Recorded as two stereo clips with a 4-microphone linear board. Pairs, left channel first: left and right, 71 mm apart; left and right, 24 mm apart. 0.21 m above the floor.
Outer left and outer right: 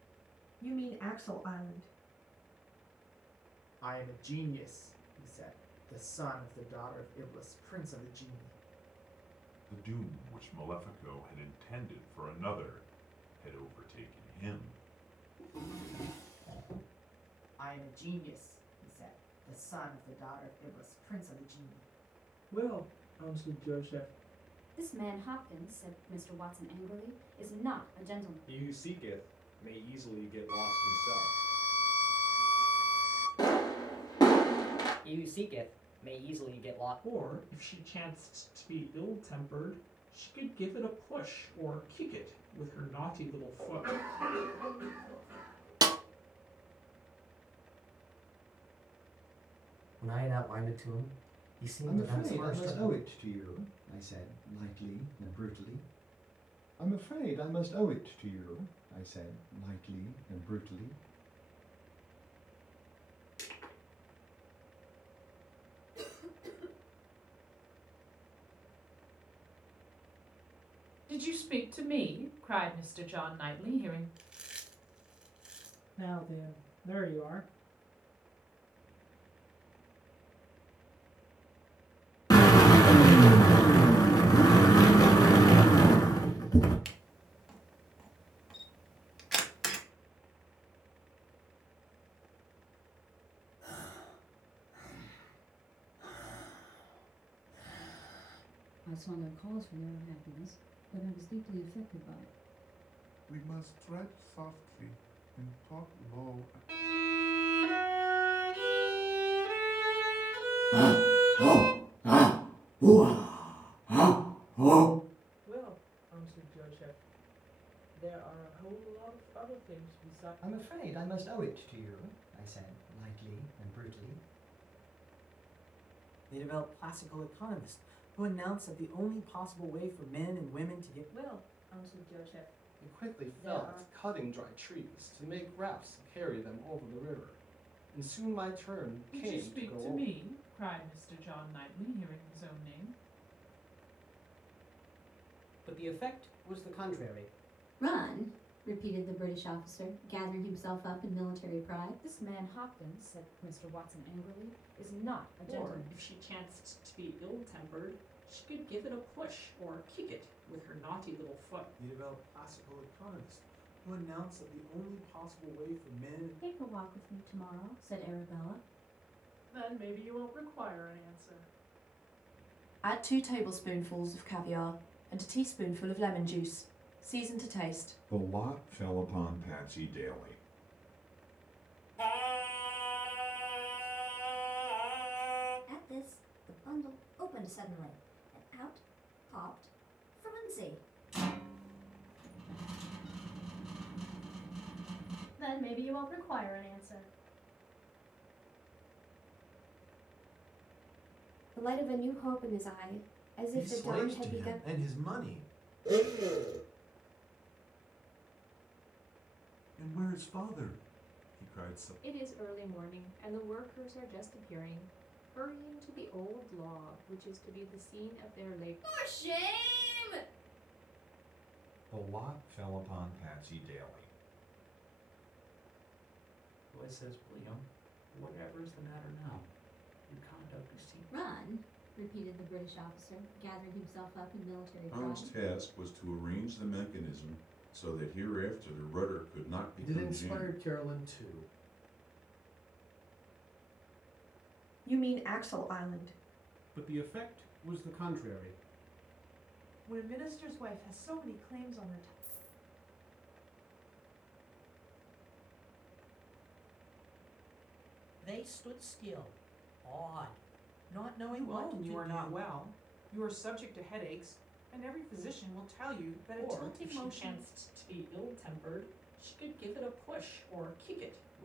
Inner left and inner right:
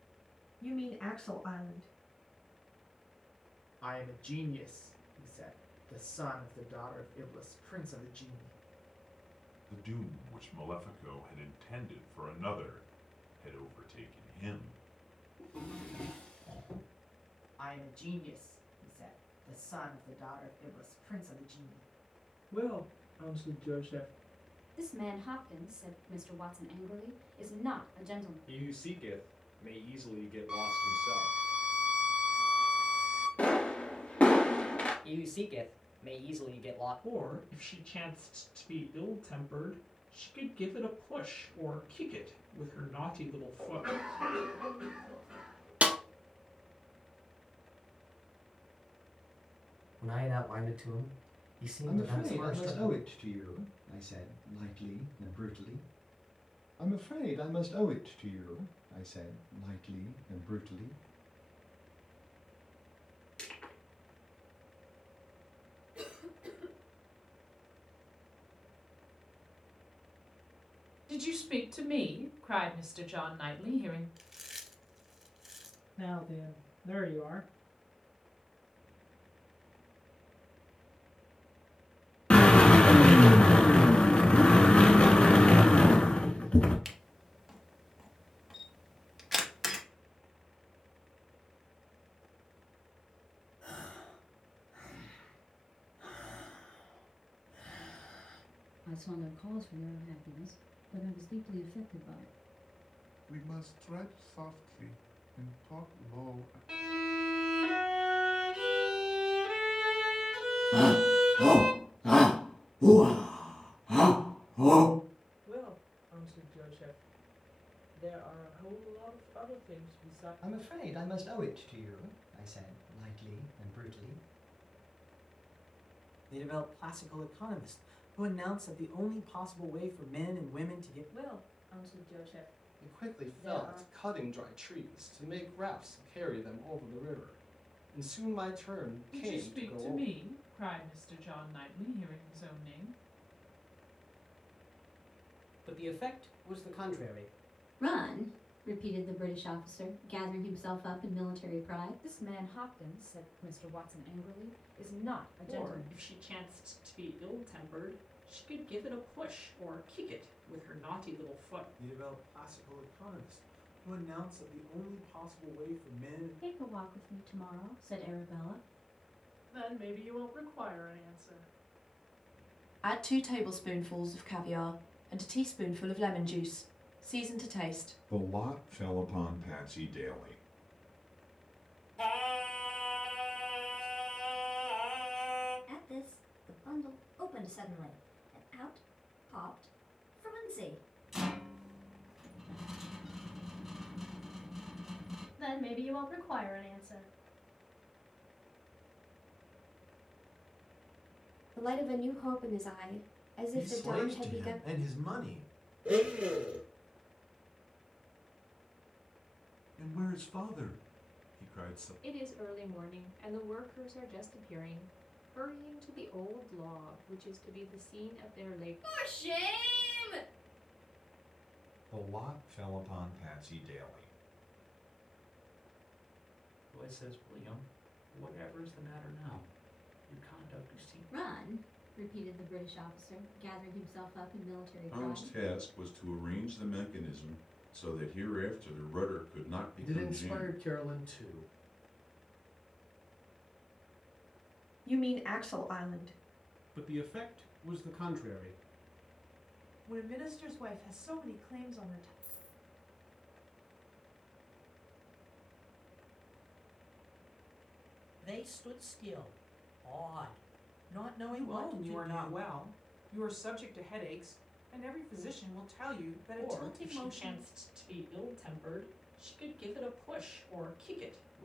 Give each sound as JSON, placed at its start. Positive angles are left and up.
{"t": 0.6, "sound": "a woman speaking", "side_deg": 30, "distance_m": 1.6}
{"t": 3.8, "sound": "a man speaking", "side_deg": 50, "distance_m": 3.0}
{"t": 9.7, "sound": "a man speaking", "side_deg": 15, "distance_m": 1.7}
{"t": 15.4, "sound": "a drawer", "side_deg": 60, "distance_m": 2.5}
{"t": 17.6, "sound": "a man speaking", "side_deg": 45, "distance_m": 1.6}
{"t": 22.5, "sound": "a woman speaking", "side_deg": 50, "distance_m": 2.5}
{"t": 24.8, "sound": "a woman speaking", "side_deg": -30, "distance_m": 1.5}
{"t": 28.5, "sound": "a man speaking", "side_deg": 55, "distance_m": 2.0}
{"t": 30.5, "sound": "a violin", "side_deg": -35, "distance_m": 0.7}
{"t": 33.4, "sound": "a pop", "side_deg": 75, "distance_m": 1.1}
{"t": 35.0, "sound": "a man speaking", "side_deg": 20, "distance_m": 1.0}
{"t": 37.0, "sound": "a woman speaking", "side_deg": 45, "distance_m": 2.5}
{"t": 43.6, "sound": "a cough", "side_deg": -20, "distance_m": 1.8}
{"t": 45.8, "sound": "a snare drum", "side_deg": -75, "distance_m": 0.6}
{"t": 50.0, "sound": "a man speaking", "side_deg": -45, "distance_m": 2.0}
{"t": 51.9, "sound": "a man speaking", "side_deg": 50, "distance_m": 2.5}
{"t": 56.8, "sound": "a man speaking", "side_deg": 20, "distance_m": 1.1}
{"t": 63.4, "sound": "crushing", "side_deg": 55, "distance_m": 2.5}
{"t": 66.0, "sound": "a cough", "side_deg": -55, "distance_m": 1.7}
{"t": 71.1, "sound": "a woman speaking", "side_deg": -20, "distance_m": 1.1}
{"t": 74.2, "sound": "chewing", "side_deg": -10, "distance_m": 0.7}
{"t": 76.0, "sound": "a man speaking", "side_deg": 60, "distance_m": 3.0}
{"t": 82.3, "sound": "a drill", "side_deg": 65, "distance_m": 1.0}
{"t": 86.8, "sound": "a camera shutter", "side_deg": 0, "distance_m": 1.1}
{"t": 93.6, "sound": "a gasp", "side_deg": 70, "distance_m": 3.0}
{"t": 98.8, "sound": "a woman speaking", "side_deg": 60, "distance_m": 3.0}
{"t": 103.3, "sound": "a man speaking", "side_deg": 35, "distance_m": 1.2}
{"t": 106.7, "sound": "a violin", "side_deg": -25, "distance_m": 1.2}
{"t": 110.7, "sound": "a shout", "side_deg": 25, "distance_m": 1.5}
{"t": 115.5, "sound": "a woman speaking", "side_deg": -15, "distance_m": 1.5}
{"t": 120.4, "sound": "a man speaking", "side_deg": -25, "distance_m": 1.4}
{"t": 126.3, "sound": "a man speaking", "side_deg": 30, "distance_m": 1.1}
{"t": 131.1, "sound": "a woman speaking", "side_deg": 20, "distance_m": 1.0}
{"t": 132.8, "sound": "a man speaking", "side_deg": -20, "distance_m": 1.0}
{"t": 139.1, "sound": "a woman speaking", "side_deg": 25, "distance_m": 1.0}
{"t": 145.7, "sound": "a man speaking", "side_deg": 15, "distance_m": 1.2}
{"t": 147.8, "sound": "a woman speaking", "side_deg": 55, "distance_m": 2.0}
{"t": 152.0, "sound": "a woman speaking", "side_deg": 65, "distance_m": 2.5}
{"t": 155.5, "sound": "a woman speaking", "side_deg": -50, "distance_m": 1.9}
{"t": 161.8, "sound": "a man speaking", "side_deg": -50, "distance_m": 1.5}
{"t": 166.4, "sound": "a woman speaking", "side_deg": 35, "distance_m": 1.4}
{"t": 169.5, "sound": "a woman speaking", "side_deg": -20, "distance_m": 1.8}
{"t": 172.8, "sound": "a woman speaking", "side_deg": 35, "distance_m": 1.2}
{"t": 178.1, "sound": "a man speaking", "side_deg": 25, "distance_m": 1.1}
{"t": 182.0, "sound": "singing", "side_deg": 35, "distance_m": 1.0}
{"t": 185.7, "sound": "a woman speaking", "side_deg": 55, "distance_m": 3.0}
{"t": 191.1, "sound": "a rattle", "side_deg": -10, "distance_m": 1.4}
{"t": 195.4, "sound": "a woman speaking", "side_deg": 35, "distance_m": 1.7}
{"t": 201.6, "sound": "a woman speaking", "side_deg": 25, "distance_m": 1.6}
{"t": 203.5, "sound": "a man speaking", "side_deg": 0, "distance_m": 1.5}
{"t": 205.8, "sound": "a blender", "side_deg": -70, "distance_m": 1.2}
{"t": 209.8, "sound": "a man speaking", "side_deg": 40, "distance_m": 1.9}
{"t": 212.0, "sound": "a woman speaking", "side_deg": 40, "distance_m": 2.0}
{"t": 218.8, "sound": "a shout", "side_deg": 55, "distance_m": 2.5}
{"t": 221.9, "sound": "a man speaking", "side_deg": -25, "distance_m": 1.2}
{"t": 226.7, "sound": "a man speaking", "side_deg": 60, "distance_m": 1.9}
{"t": 231.1, "sound": "a woman speaking", "side_deg": 65, "distance_m": 3.0}
{"t": 234.9, "sound": "a man speaking", "side_deg": 60, "distance_m": 2.5}
{"t": 239.8, "sound": "a man speaking", "side_deg": 70, "distance_m": 3.0}
{"t": 244.9, "sound": "a woman speaking", "side_deg": 40, "distance_m": 1.3}
{"t": 246.8, "sound": "a man speaking", "side_deg": -25, "distance_m": 1.5}
{"t": 249.9, "sound": "a woman speaking", "side_deg": -20, "distance_m": 1.5}
{"t": 252.2, "sound": "a dropped coin", "side_deg": -50, "distance_m": 1.7}
{"t": 258.2, "sound": "a man speaking", "side_deg": 5, "distance_m": 1.1}
{"t": 261.3, "sound": "a woman speaking", "side_deg": -5, "distance_m": 1.0}
{"t": 266.4, "sound": "a woman speaking", "side_deg": -25, "distance_m": 1.7}